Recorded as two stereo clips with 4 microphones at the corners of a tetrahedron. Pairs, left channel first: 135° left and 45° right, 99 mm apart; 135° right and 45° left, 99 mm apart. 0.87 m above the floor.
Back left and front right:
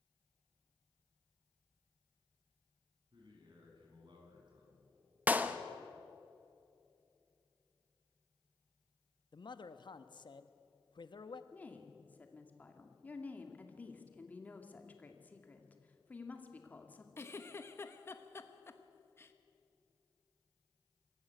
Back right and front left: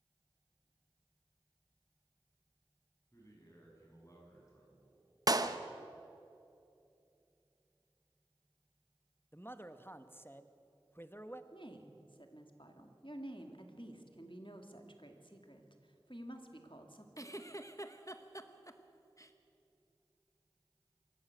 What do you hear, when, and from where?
3.1 s a man speaking: 80° right, 6.5 m
5.3 s a clap: 20° left, 0.9 m
9.3 s a man speaking: 160° left, 0.9 m
11.5 s a woman speaking: 155° right, 2 m
17.2 s a giggle: 175° right, 1.0 m